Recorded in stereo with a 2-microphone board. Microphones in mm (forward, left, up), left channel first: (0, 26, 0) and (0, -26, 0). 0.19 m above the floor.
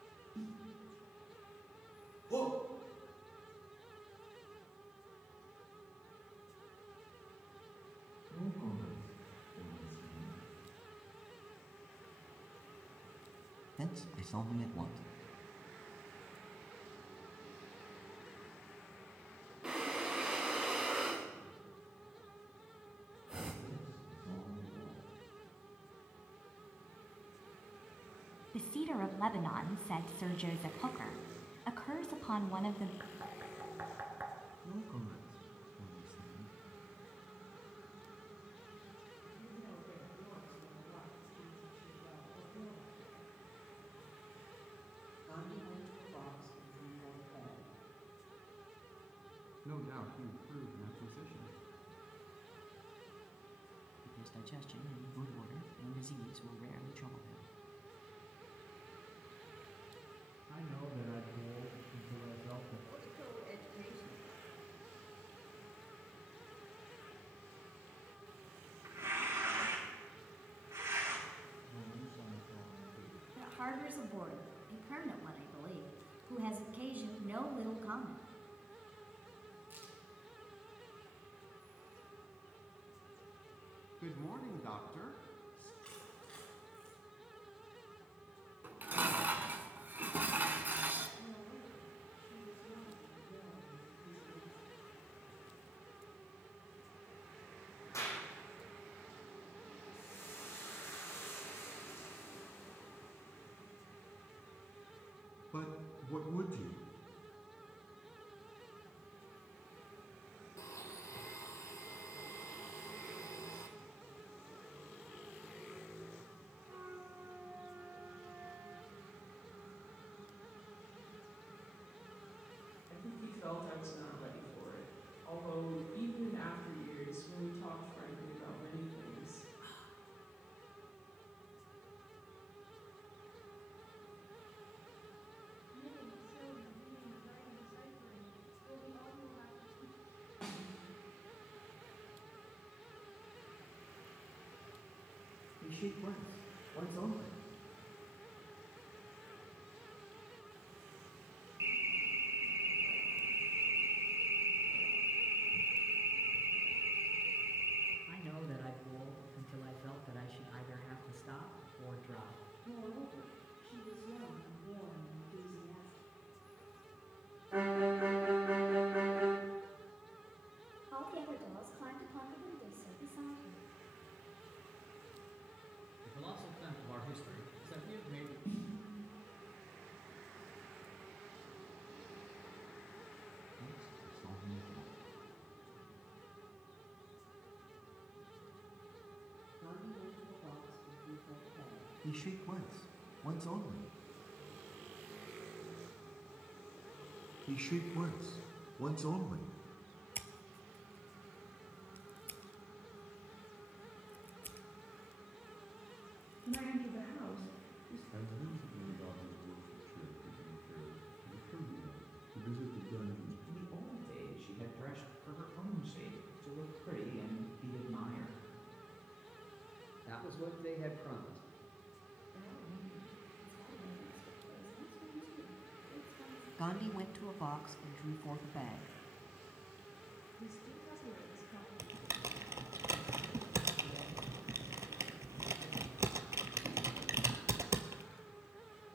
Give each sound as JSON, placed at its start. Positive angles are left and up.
{"t": 0.3, "sound": "a snare drum", "side_deg": 0, "distance_m": 8.0}
{"t": 2.3, "sound": "a shout", "side_deg": 65, "distance_m": 5.0}
{"t": 8.3, "sound": "a man speaking", "side_deg": 45, "distance_m": 7.5}
{"t": 13.8, "sound": "a man speaking", "side_deg": 15, "distance_m": 1.2}
{"t": 19.6, "sound": "breathing", "side_deg": -15, "distance_m": 3.0}
{"t": 23.6, "sound": "a man speaking", "side_deg": 65, "distance_m": 7.0}
{"t": 28.5, "sound": "a woman speaking", "side_deg": 20, "distance_m": 1.2}
{"t": 33.0, "sound": "knocking", "side_deg": -45, "distance_m": 2.0}
{"t": 34.6, "sound": "a man speaking", "side_deg": -25, "distance_m": 2.0}
{"t": 39.4, "sound": "a woman speaking", "side_deg": 40, "distance_m": 4.5}
{"t": 45.3, "sound": "a woman speaking", "side_deg": 20, "distance_m": 8.5}
{"t": 49.6, "sound": "a man speaking", "side_deg": -40, "distance_m": 2.0}
{"t": 54.0, "sound": "a man speaking", "side_deg": 20, "distance_m": 1.0}
{"t": 60.5, "sound": "a man speaking", "side_deg": -45, "distance_m": 2.0}
{"t": 62.9, "sound": "a woman speaking", "side_deg": -20, "distance_m": 3.5}
{"t": 68.8, "sound": "tearing paper", "side_deg": -80, "distance_m": 6.0}
{"t": 71.7, "sound": "a man speaking", "side_deg": 70, "distance_m": 3.0}
{"t": 73.4, "sound": "a woman speaking", "side_deg": -30, "distance_m": 1.7}
{"t": 79.7, "sound": "a crack", "side_deg": -45, "distance_m": 4.5}
{"t": 84.0, "sound": "a man speaking", "side_deg": 30, "distance_m": 1.1}
{"t": 85.8, "sound": "crushing", "side_deg": 25, "distance_m": 9.5}
{"t": 88.6, "sound": "dishes clattering", "side_deg": -40, "distance_m": 1.4}
{"t": 91.2, "sound": "a woman speaking", "side_deg": 45, "distance_m": 8.5}
{"t": 97.9, "sound": "a clap", "side_deg": 80, "distance_m": 9.5}
{"t": 99.9, "sound": "frying", "side_deg": 55, "distance_m": 8.5}
{"t": 105.5, "sound": "a man speaking", "side_deg": 40, "distance_m": 1.9}
{"t": 110.6, "sound": "a blender", "side_deg": 75, "distance_m": 1.5}
{"t": 116.6, "sound": "a flute", "side_deg": -45, "distance_m": 1.6}
{"t": 122.9, "sound": "a woman speaking", "side_deg": 60, "distance_m": 9.0}
{"t": 129.6, "sound": "whispering", "side_deg": 60, "distance_m": 2.5}
{"t": 135.7, "sound": "a woman speaking", "side_deg": 70, "distance_m": 8.0}
{"t": 140.4, "sound": "a snare drum", "side_deg": 15, "distance_m": 5.0}
{"t": 145.6, "sound": "a man speaking", "side_deg": 35, "distance_m": 7.5}
{"t": 151.6, "sound": "an alarm", "side_deg": -70, "distance_m": 2.0}
{"t": 158.1, "sound": "a man speaking", "side_deg": 5, "distance_m": 3.0}
{"t": 162.7, "sound": "a woman speaking", "side_deg": 25, "distance_m": 3.5}
{"t": 167.5, "sound": "a violin", "side_deg": -40, "distance_m": 3.5}
{"t": 170.9, "sound": "a woman speaking", "side_deg": -45, "distance_m": 5.0}
{"t": 176.1, "sound": "a man speaking", "side_deg": -20, "distance_m": 3.0}
{"t": 178.4, "sound": "a snare drum", "side_deg": 45, "distance_m": 5.5}
{"t": 183.6, "sound": "a man speaking", "side_deg": -25, "distance_m": 1.7}
{"t": 189.6, "sound": "a woman speaking", "side_deg": -75, "distance_m": 5.0}
{"t": 192.0, "sound": "a man speaking", "side_deg": 15, "distance_m": 1.0}
{"t": 197.5, "sound": "a man speaking", "side_deg": 20, "distance_m": 1.5}
{"t": 200.2, "sound": "scissors", "side_deg": 40, "distance_m": 0.7}
{"t": 206.5, "sound": "a woman speaking", "side_deg": 25, "distance_m": 2.5}
{"t": 208.1, "sound": "a man speaking", "side_deg": -65, "distance_m": 3.5}
{"t": 213.5, "sound": "a man speaking", "side_deg": 10, "distance_m": 4.0}
{"t": 220.1, "sound": "a man speaking", "side_deg": 30, "distance_m": 3.0}
{"t": 222.3, "sound": "a woman speaking", "side_deg": -30, "distance_m": 4.5}
{"t": 226.6, "sound": "a woman speaking", "side_deg": 25, "distance_m": 1.1}
{"t": 230.4, "sound": "a woman speaking", "side_deg": 70, "distance_m": 8.5}
{"t": 231.8, "sound": "typing on a keyboard", "side_deg": -70, "distance_m": 0.8}